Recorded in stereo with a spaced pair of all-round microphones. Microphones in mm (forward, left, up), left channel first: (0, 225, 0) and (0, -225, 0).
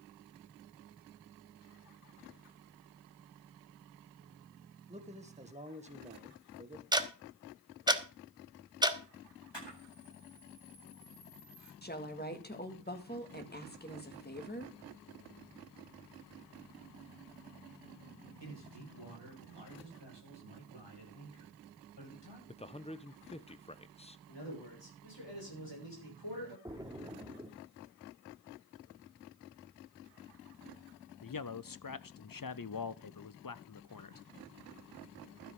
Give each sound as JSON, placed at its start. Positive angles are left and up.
{"t": 4.9, "sound": "a man speaking", "side_deg": -15, "distance_m": 1.5}
{"t": 6.9, "sound": "ticking", "side_deg": -10, "distance_m": 1.0}
{"t": 9.5, "sound": "a camera shutter", "side_deg": 75, "distance_m": 8.0}
{"t": 11.8, "sound": "a woman speaking", "side_deg": 20, "distance_m": 1.8}
{"t": 18.4, "sound": "a man speaking", "side_deg": 75, "distance_m": 8.5}
{"t": 22.5, "sound": "a man speaking", "side_deg": 15, "distance_m": 0.7}
{"t": 24.3, "sound": "a man speaking", "side_deg": 75, "distance_m": 6.5}
{"t": 26.6, "sound": "a splash", "side_deg": -10, "distance_m": 1.6}
{"t": 31.2, "sound": "a man speaking", "side_deg": 50, "distance_m": 0.5}